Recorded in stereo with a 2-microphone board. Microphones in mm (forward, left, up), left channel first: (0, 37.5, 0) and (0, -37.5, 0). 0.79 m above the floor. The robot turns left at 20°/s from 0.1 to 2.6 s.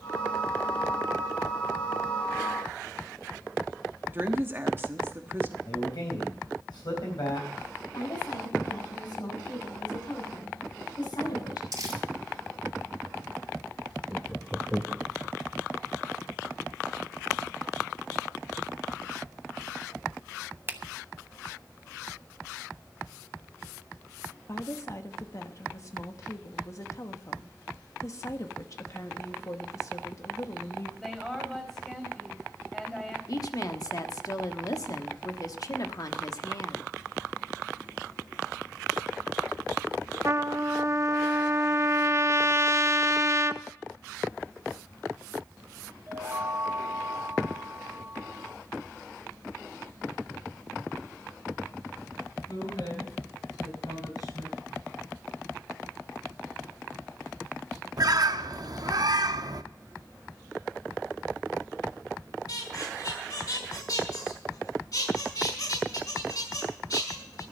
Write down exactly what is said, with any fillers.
During his absence, the prisoner... They were gaining, slipping back. On the side of the bed on a small table was a telephone, the side of which... By the side of the bed on a small table was a telephone, the sight of which apparently afforded the servant a little amusement. They are but scanty, and I am... Each man sat still and listened, with his chin upon his hand.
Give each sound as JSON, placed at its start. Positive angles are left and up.
{"t": 4.1, "sound": "a woman speaking", "side_deg": -30, "distance_m": 1.2}
{"t": 5.7, "sound": "a man speaking", "side_deg": 70, "distance_m": 4.0}
{"t": 7.9, "sound": "a woman speaking", "side_deg": 70, "distance_m": 6.0}
{"t": 11.7, "sound": "crumpling", "side_deg": -50, "distance_m": 3.0}
{"t": 14.1, "sound": "laughter", "side_deg": -5, "distance_m": 0.5}
{"t": 20.7, "sound": "a finger snap", "side_deg": -25, "distance_m": 0.9}
{"t": 24.5, "sound": "a woman speaking", "side_deg": 45, "distance_m": 1.4}
{"t": 31.0, "sound": "a woman speaking", "side_deg": 5, "distance_m": 3.5}
{"t": 33.3, "sound": "a woman speaking", "side_deg": 55, "distance_m": 1.2}
{"t": 40.2, "sound": "a trumpet", "side_deg": -45, "distance_m": 0.6}
{"t": 46.1, "sound": "a chime", "side_deg": -35, "distance_m": 3.0}
{"t": 52.5, "sound": "a woman speaking", "side_deg": 60, "distance_m": 10.0}
{"t": 58.0, "sound": "a bird", "side_deg": -60, "distance_m": 0.5}
{"t": 62.5, "sound": "a squeak", "side_deg": 55, "distance_m": 5.5}